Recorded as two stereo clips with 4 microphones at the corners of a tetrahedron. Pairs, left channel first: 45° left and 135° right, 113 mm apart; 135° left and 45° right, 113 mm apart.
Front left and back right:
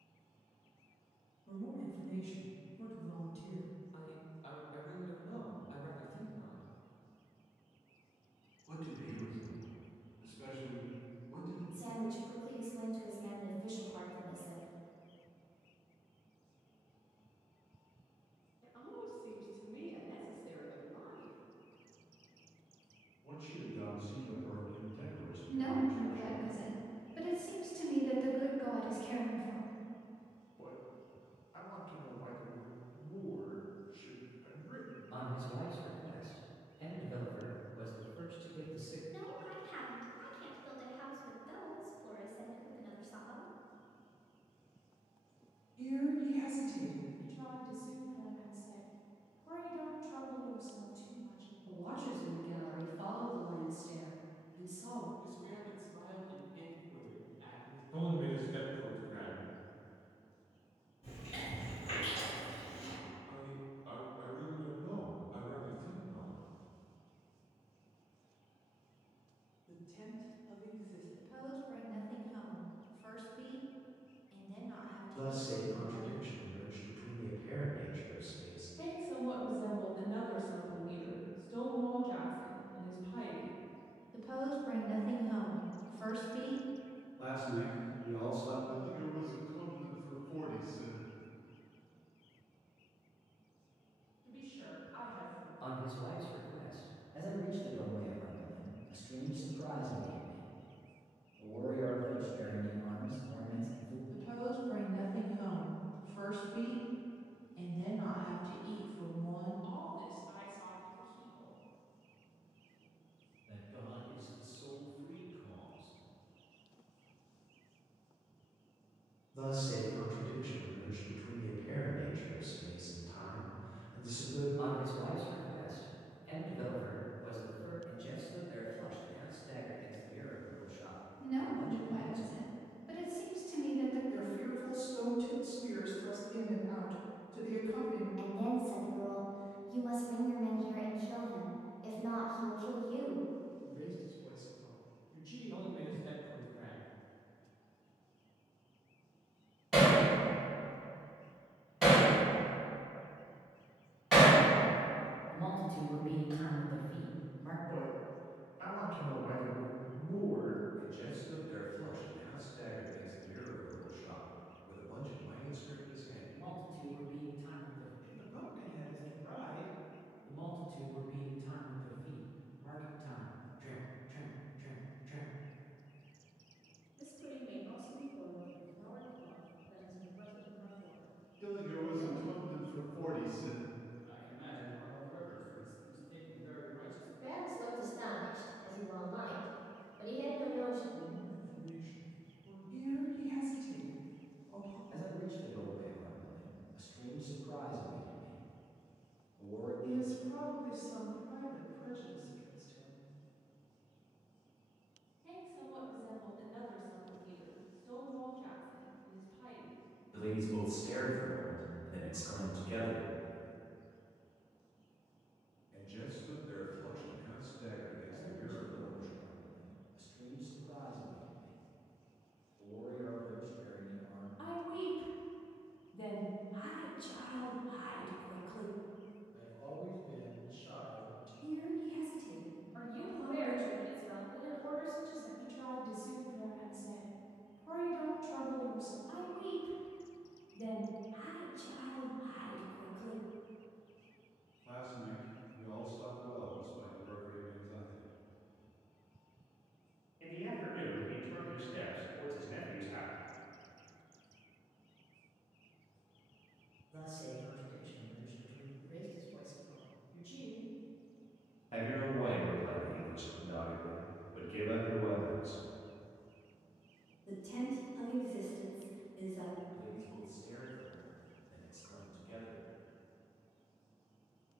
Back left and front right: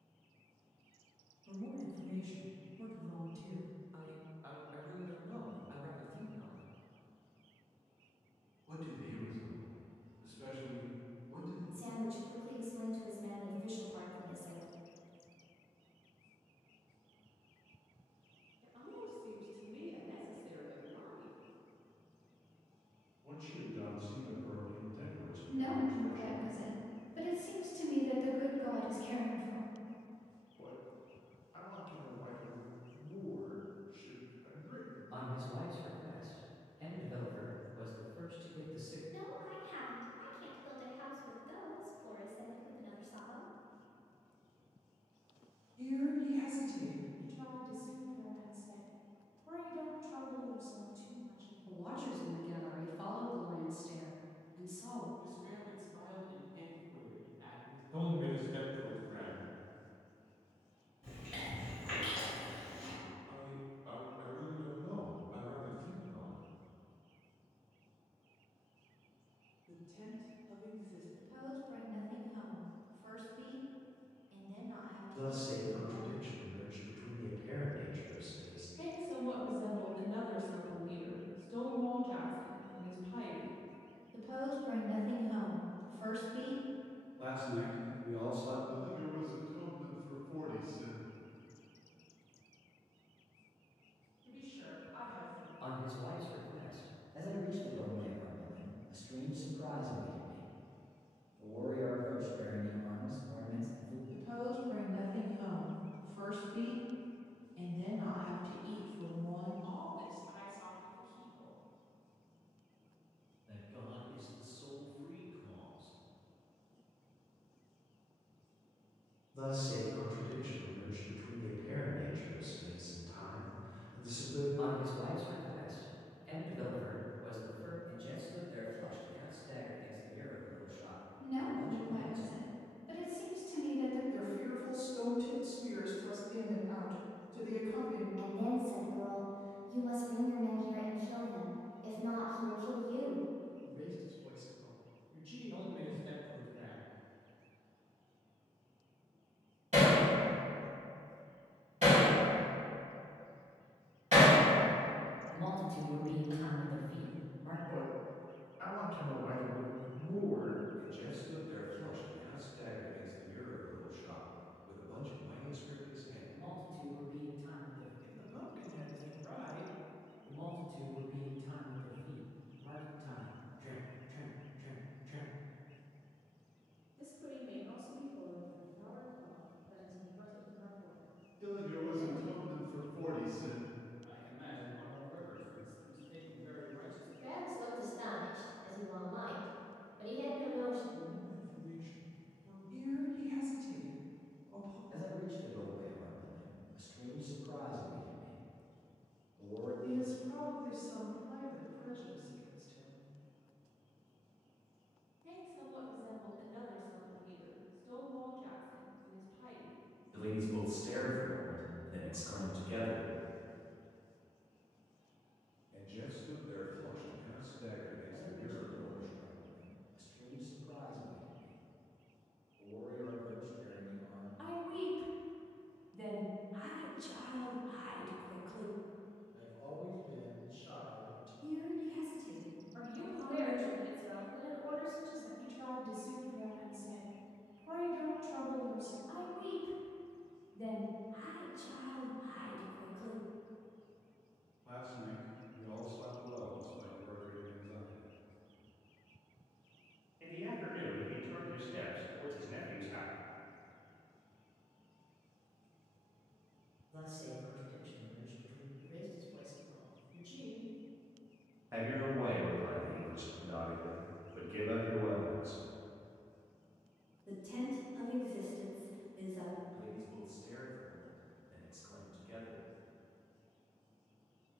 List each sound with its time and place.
1.5 s a man speaking: 20° left, 0.9 m
3.9 s a man speaking: 25° left, 0.5 m
8.7 s a man speaking: 30° right, 1.6 m
11.7 s a woman speaking: 80° right, 0.9 m
18.6 s a woman speaking: 10° right, 0.6 m
23.2 s a man speaking: 10° left, 1.7 m
25.5 s a woman speaking: 130° left, 0.6 m
30.6 s a man speaking: 90° left, 0.6 m
35.1 s a man speaking: 5° left, 0.7 m
39.1 s a woman speaking: 130° left, 0.6 m
45.8 s a woman speaking: 15° left, 1.3 m
47.2 s a woman speaking: straight ahead, 0.6 m
51.7 s a woman speaking: 140° right, 0.7 m
55.2 s a man speaking: 105° right, 0.8 m
57.9 s a man speaking: 5° right, 1.6 m
61.0 s chewing: 45° left, 1.1 m
63.3 s a man speaking: 105° right, 0.8 m
69.7 s a woman speaking: 25° right, 1.4 m
71.2 s a woman speaking: 45° right, 0.6 m
75.1 s a man speaking: 25° left, 1.6 m
78.8 s a woman speaking: 100° left, 0.8 m
84.1 s a woman speaking: 50° right, 0.6 m
87.2 s a man speaking: 10° right, 0.9 m
88.7 s a man speaking: 15° right, 0.9 m
94.2 s a woman speaking: 5° right, 1.8 m
95.6 s a man speaking: 90° left, 0.6 m
97.1 s a man speaking: 65° right, 0.6 m
104.1 s a woman speaking: 10° right, 1.5 m
109.6 s a woman speaking: 90° left, 0.6 m
113.5 s a man speaking: 115° right, 0.8 m
119.3 s a man speaking: 95° left, 1.0 m
124.6 s a man speaking: 45° left, 1.0 m
127.8 s a man speaking: 55° right, 0.7 m
131.2 s a woman speaking: 140° left, 0.6 m
134.1 s a woman speaking: 30° right, 1.9 m
138.2 s a woman speaking: 45° right, 0.8 m
143.6 s a man speaking: 10° right, 1.0 m
145.5 s a man speaking: 15° right, 1.6 m
149.7 s hammering: 45° right, 1.3 m
155.3 s a man speaking: 120° left, 0.7 m
157.7 s a man speaking: 45° left, 1.1 m
160.8 s a man speaking: 25° left, 1.7 m
166.3 s a man speaking: 40° right, 0.9 m
168.0 s a man speaking: 45° left, 0.7 m
170.3 s a man speaking: 35° right, 1.5 m
177.0 s a woman speaking: 25° left, 1.5 m
181.4 s a man speaking: 25° right, 1.3 m
184.0 s a man speaking: 25° left, 1.2 m
187.2 s a woman speaking: 70° right, 0.8 m
190.9 s a man speaking: 110° right, 0.7 m
192.7 s a woman speaking: 15° left, 1.6 m
194.9 s a man speaking: straight ahead, 1.5 m
199.8 s a woman speaking: 55° left, 0.9 m
205.2 s a woman speaking: 35° right, 1.5 m
210.1 s a man speaking: 15° right, 1.7 m
215.7 s a man speaking: 110° left, 1.0 m
218.1 s a man speaking: 140° right, 0.8 m
224.4 s a woman speaking: 50° left, 0.5 m
229.3 s a man speaking: 95° left, 0.9 m
231.4 s a woman speaking: 100° right, 0.8 m
232.7 s a woman speaking: 10° right, 1.2 m
235.4 s a woman speaking: 20° right, 0.9 m
239.1 s a woman speaking: 65° left, 0.8 m
244.7 s a man speaking: 60° left, 1.1 m
250.2 s a man speaking: 30° left, 1.3 m
256.9 s a man speaking: 65° right, 0.7 m
258.8 s a man speaking: 10° left, 1.4 m
261.7 s a man speaking: 20° left, 0.8 m
267.3 s a woman speaking: 30° left, 1.1 m
269.7 s a man speaking: 40° left, 1.1 m